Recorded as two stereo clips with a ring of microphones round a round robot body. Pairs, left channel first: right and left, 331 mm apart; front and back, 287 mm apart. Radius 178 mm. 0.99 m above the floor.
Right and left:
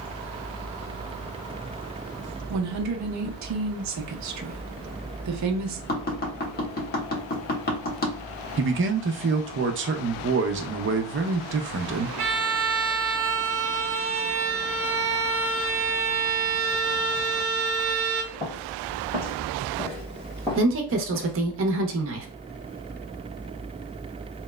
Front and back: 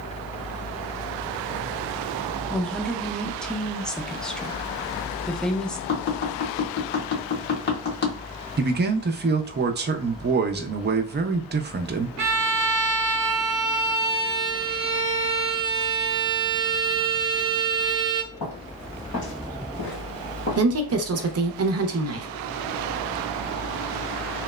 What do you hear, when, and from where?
2.5 s a woman speaking: 85° left, 0.6 m
5.9 s tapping: 40° right, 1.0 m
8.6 s a man speaking: 135° left, 0.5 m
12.2 s a violin: 145° left, 0.5 m
18.3 s footsteps: 30° right, 1.7 m; by 21.3 s 85° left, 0.9 m
20.6 s a woman speaking: 140° left, 0.6 m